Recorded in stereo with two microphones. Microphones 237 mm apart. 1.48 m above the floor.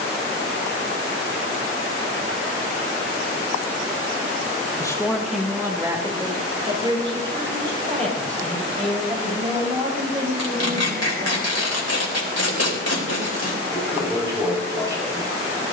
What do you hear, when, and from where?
4.8 s a man speaking: 15° left (ahead or behind), 1.6 m; by 11.4 s 35° right (ahead or behind), 9 m
10.4 s tearing paper: 85° left, 3.5 m
13.7 s a toilet flushing: 15° right (ahead or behind), 5 m